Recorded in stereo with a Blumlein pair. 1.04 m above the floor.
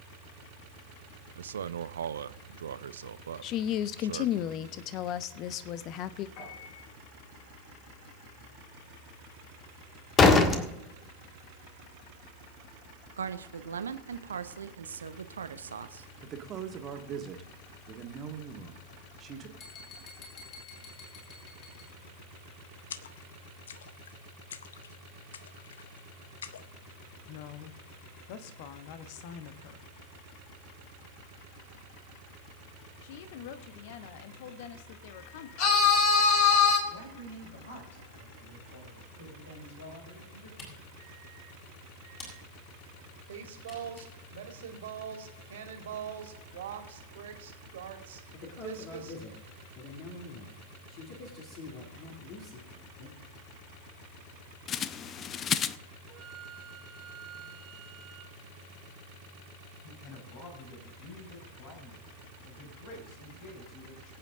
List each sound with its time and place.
1.4 s a man speaking: 65° right, 0.5 m
3.4 s a woman speaking: 35° left, 0.8 m
6.4 s a piano: 45° left, 9.5 m
10.2 s a door slam: 20° left, 1.6 m
13.2 s a woman speaking: 70° right, 1.0 m
16.2 s a woman speaking: 30° right, 1.9 m
19.6 s tapping: 30° left, 6.5 m
22.9 s a splash: 65° left, 0.7 m
27.3 s a woman speaking: 45° left, 1.3 m
33.0 s a woman speaking: 50° left, 1.1 m
35.6 s a scream: 50° left, 5 m
36.9 s a man speaking: 70° left, 6 m
40.6 s a camera shutter: 25° left, 7 m
43.3 s a woman speaking: 60° right, 2.5 m
48.3 s a woman speaking: 40° left, 3 m
54.7 s a bird: 25° left, 0.6 m
56.1 s a flute: 25° right, 1.5 m
59.8 s a man speaking: 45° left, 5 m